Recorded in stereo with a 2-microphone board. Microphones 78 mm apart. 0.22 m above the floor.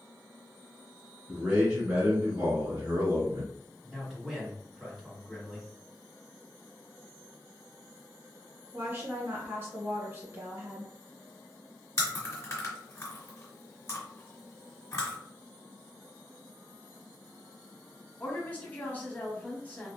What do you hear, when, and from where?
1.3 s a man speaking: 20° right (ahead or behind), 1.4 m; by 3.5 s 55° right (ahead or behind), 2.5 m
3.8 s a man speaking: centre (ahead or behind), 1.3 m
8.7 s a woman speaking: 30° right (ahead or behind), 1.6 m
12.0 s chewing: 40° left (ahead or behind), 1.4 m
18.2 s a woman speaking: 20° left (ahead or behind), 1.1 m